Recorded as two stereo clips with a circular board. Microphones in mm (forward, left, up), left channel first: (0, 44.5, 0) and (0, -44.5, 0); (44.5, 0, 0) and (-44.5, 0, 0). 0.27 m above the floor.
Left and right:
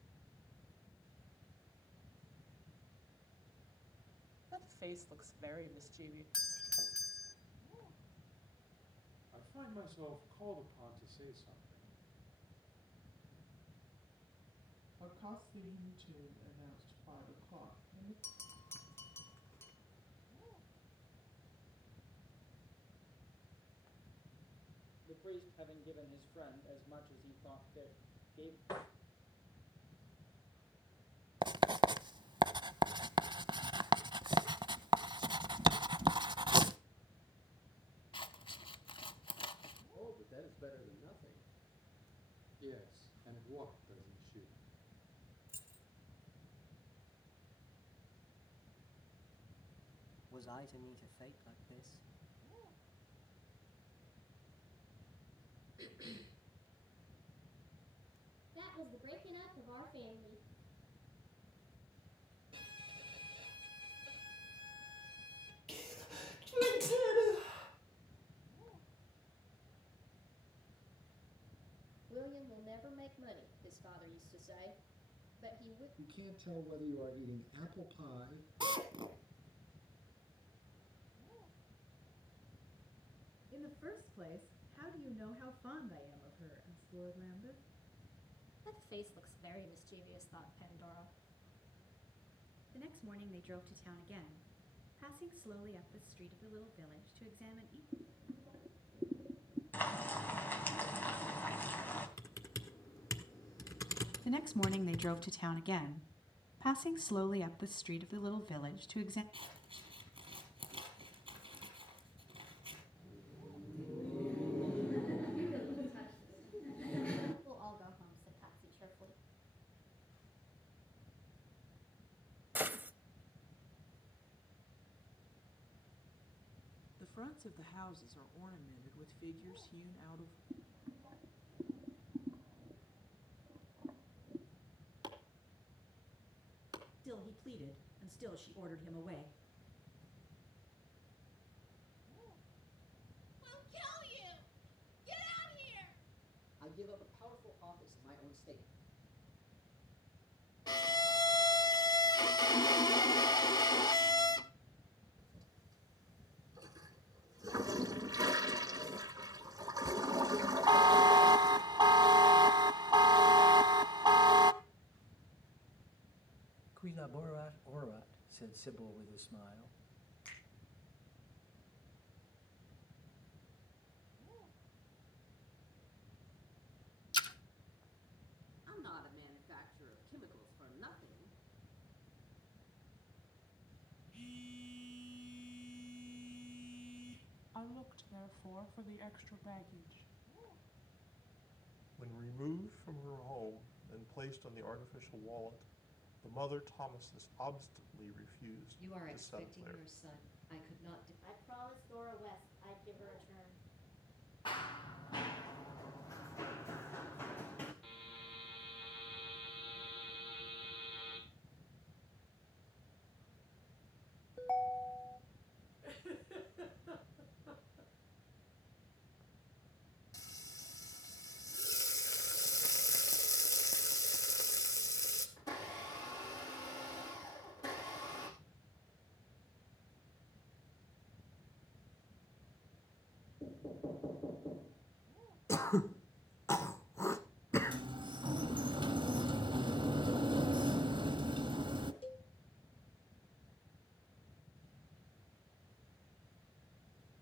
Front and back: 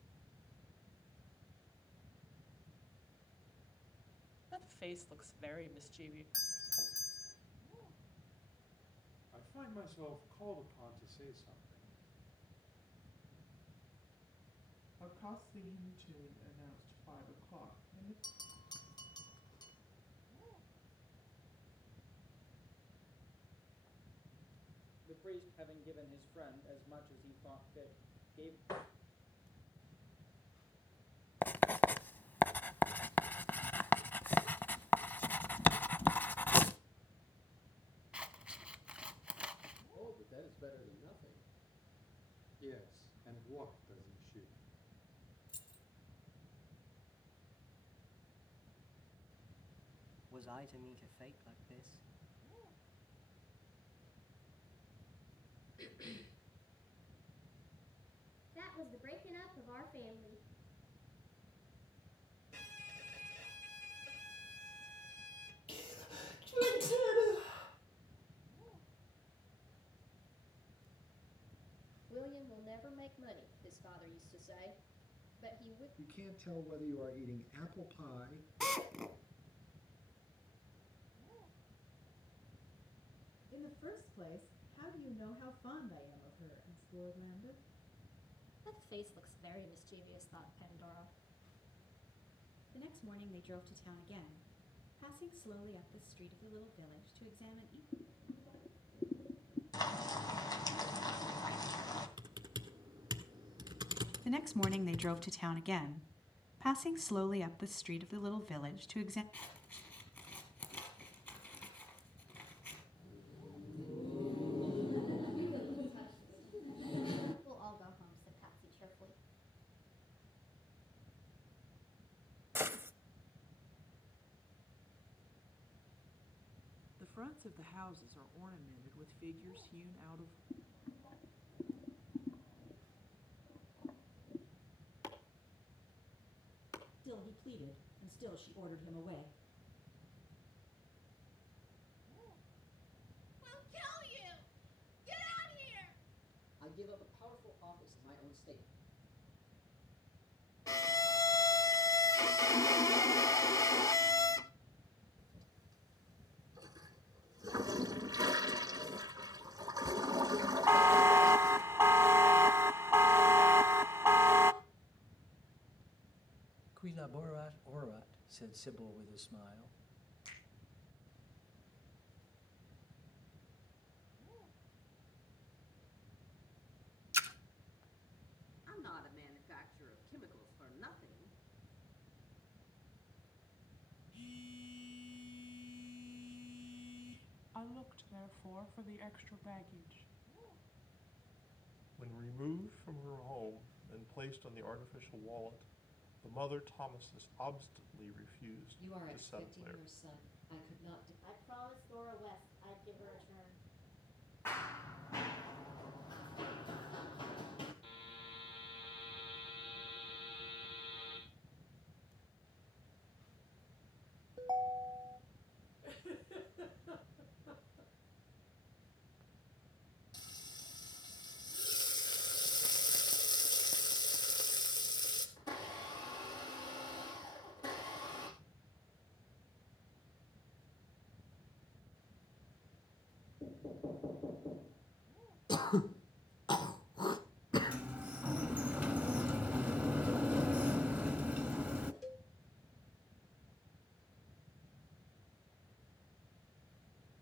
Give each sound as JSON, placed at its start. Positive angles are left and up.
{"t": 4.5, "sound": "a woman speaking", "azimuth_deg": -95, "distance_m": 1.2}
{"t": 6.3, "sound": "a doorbell", "azimuth_deg": 170, "distance_m": 1.6}
{"t": 9.3, "sound": "a man speaking", "azimuth_deg": -45, "distance_m": 5.5}
{"t": 15.0, "sound": "a woman speaking", "azimuth_deg": -60, "distance_m": 7.0}
{"t": 18.2, "sound": "a bell", "azimuth_deg": 30, "distance_m": 2.0}
{"t": 25.0, "sound": "a man speaking", "azimuth_deg": 60, "distance_m": 4.5}
{"t": 28.7, "sound": "a door slam", "azimuth_deg": 45, "distance_m": 5.5}
{"t": 31.4, "sound": "writing", "azimuth_deg": -70, "distance_m": 0.6}
{"t": 38.1, "sound": "scissors", "azimuth_deg": 105, "distance_m": 0.7}
{"t": 39.9, "sound": "a man speaking", "azimuth_deg": 35, "distance_m": 4.5}
{"t": 42.6, "sound": "a man speaking", "azimuth_deg": -50, "distance_m": 4.5}
{"t": 45.5, "sound": "keys jangling", "azimuth_deg": -30, "distance_m": 2.5}
{"t": 50.3, "sound": "a man speaking", "azimuth_deg": 105, "distance_m": 1.6}
{"t": 55.8, "sound": "a cough", "azimuth_deg": -40, "distance_m": 4.5}
{"t": 58.5, "sound": "a woman speaking", "azimuth_deg": -70, "distance_m": 5.5}
{"t": 62.5, "sound": "a violin", "azimuth_deg": -65, "distance_m": 3.5}
{"t": 65.7, "sound": "a sneeze", "azimuth_deg": 5, "distance_m": 7.5}
{"t": 72.1, "sound": "a woman speaking", "azimuth_deg": -40, "distance_m": 5.5}
{"t": 76.0, "sound": "a man speaking", "azimuth_deg": -65, "distance_m": 4.5}
{"t": 78.6, "sound": "a drill", "azimuth_deg": -85, "distance_m": 2.5}
{"t": 83.5, "sound": "a woman speaking", "azimuth_deg": -15, "distance_m": 3.0}
{"t": 88.7, "sound": "a woman speaking", "azimuth_deg": 45, "distance_m": 3.0}
{"t": 92.7, "sound": "a woman speaking", "azimuth_deg": -15, "distance_m": 4.0}
{"t": 97.9, "sound": "boiling", "azimuth_deg": -35, "distance_m": 1.3}
{"t": 99.7, "sound": "frying", "azimuth_deg": 25, "distance_m": 2.5}
{"t": 102.2, "sound": "typing on a keyboard", "azimuth_deg": 140, "distance_m": 1.6}
{"t": 104.2, "sound": "a woman speaking", "azimuth_deg": 90, "distance_m": 2.0}
{"t": 109.3, "sound": "scissors", "azimuth_deg": -70, "distance_m": 4.0}
{"t": 113.0, "sound": "laughter", "azimuth_deg": 15, "distance_m": 5.5}
{"t": 117.4, "sound": "a woman speaking", "azimuth_deg": -15, "distance_m": 9.5}
{"t": 122.5, "sound": "a gunshot", "azimuth_deg": -140, "distance_m": 0.8}
{"t": 127.0, "sound": "a woman speaking", "azimuth_deg": 110, "distance_m": 2.5}
{"t": 130.5, "sound": "boiling", "azimuth_deg": -45, "distance_m": 0.5}
{"t": 135.0, "sound": "chopping", "azimuth_deg": -50, "distance_m": 3.0}
{"t": 137.0, "sound": "a man speaking", "azimuth_deg": 0, "distance_m": 3.5}
{"t": 143.4, "sound": "a shout", "azimuth_deg": 65, "distance_m": 4.5}
{"t": 146.6, "sound": "a man speaking", "azimuth_deg": 15, "distance_m": 9.0}
{"t": 150.7, "sound": "a violin", "azimuth_deg": 50, "distance_m": 0.5}
{"t": 155.2, "sound": "a toilet flushing", "azimuth_deg": -135, "distance_m": 1.0}
{"t": 160.7, "sound": "a buzzer", "azimuth_deg": -120, "distance_m": 0.5}
{"t": 166.8, "sound": "a man speaking", "azimuth_deg": 85, "distance_m": 1.7}
{"t": 170.2, "sound": "a finger snap", "azimuth_deg": 15, "distance_m": 8.0}
{"t": 177.1, "sound": "a splash", "azimuth_deg": 120, "distance_m": 0.9}
{"t": 178.7, "sound": "a woman speaking", "azimuth_deg": -50, "distance_m": 4.0}
{"t": 184.1, "sound": "a phone buzzing", "azimuth_deg": 10, "distance_m": 7.5}
{"t": 187.5, "sound": "a woman speaking", "azimuth_deg": 65, "distance_m": 2.5}
{"t": 192.0, "sound": "a man speaking", "azimuth_deg": 60, "distance_m": 1.5}
{"t": 198.8, "sound": "a woman speaking", "azimuth_deg": 10, "distance_m": 6.5}
{"t": 201.2, "sound": "a woman speaking", "azimuth_deg": 20, "distance_m": 7.5}
{"t": 204.4, "sound": "running footsteps", "azimuth_deg": 65, "distance_m": 2.0}
{"t": 207.8, "sound": "a buzzer", "azimuth_deg": 5, "distance_m": 9.5}
{"t": 214.4, "sound": "a ringtone", "azimuth_deg": 160, "distance_m": 0.8}
{"t": 215.8, "sound": "a giggle", "azimuth_deg": -5, "distance_m": 9.5}
{"t": 220.1, "sound": "frying", "azimuth_deg": 40, "distance_m": 1.8}
{"t": 225.4, "sound": "a blender", "azimuth_deg": 40, "distance_m": 9.5}
{"t": 233.4, "sound": "knocking", "azimuth_deg": 40, "distance_m": 4.5}
{"t": 235.5, "sound": "throat clearing", "azimuth_deg": 30, "distance_m": 1.0}
{"t": 237.5, "sound": "a sliding door", "azimuth_deg": -105, "distance_m": 1.4}
{"t": 242.0, "sound": "a cowbell", "azimuth_deg": 90, "distance_m": 1.9}